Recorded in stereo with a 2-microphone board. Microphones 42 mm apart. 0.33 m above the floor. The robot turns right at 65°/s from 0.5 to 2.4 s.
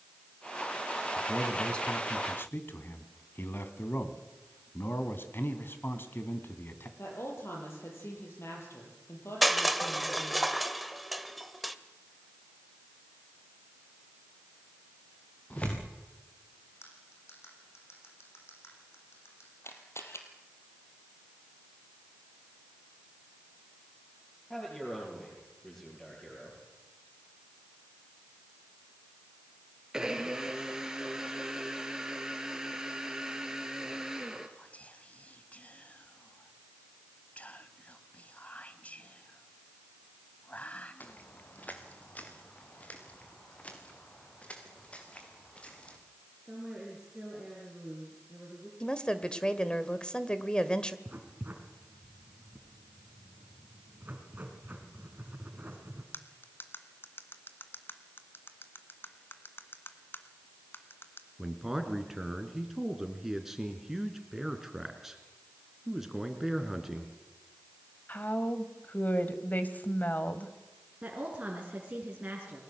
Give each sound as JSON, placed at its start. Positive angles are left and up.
{"t": 1.2, "sound": "a man speaking", "azimuth_deg": -10, "distance_m": 2.5}
{"t": 7.0, "sound": "a woman speaking", "side_deg": 80, "distance_m": 9.5}
{"t": 9.4, "sound": "crushing", "side_deg": 0, "distance_m": 1.2}
{"t": 15.5, "sound": "tearing paper", "side_deg": 30, "distance_m": 7.0}
{"t": 16.8, "sound": "cutlery clinking", "side_deg": 85, "distance_m": 9.0}
{"t": 19.6, "sound": "a camera shutter", "side_deg": 85, "distance_m": 3.0}
{"t": 24.5, "sound": "a man speaking", "side_deg": 10, "distance_m": 10.0}
{"t": 29.9, "sound": "a blender", "side_deg": -15, "distance_m": 2.5}
{"t": 34.6, "sound": "whispering", "side_deg": 35, "distance_m": 1.8}
{"t": 41.0, "sound": "footsteps", "side_deg": 40, "distance_m": 3.5}
{"t": 46.4, "sound": "a woman speaking", "side_deg": -10, "distance_m": 6.5}
{"t": 48.8, "sound": "a woman speaking", "side_deg": 20, "distance_m": 1.5}
{"t": 51.0, "sound": "writing", "side_deg": -45, "distance_m": 4.0}
{"t": 56.1, "sound": "cutlery clinking", "side_deg": 60, "distance_m": 1.8}
{"t": 61.4, "sound": "a man speaking", "side_deg": -10, "distance_m": 3.5}
{"t": 68.1, "sound": "a woman speaking", "side_deg": 45, "distance_m": 2.0}
{"t": 71.0, "sound": "a woman speaking", "side_deg": -30, "distance_m": 4.5}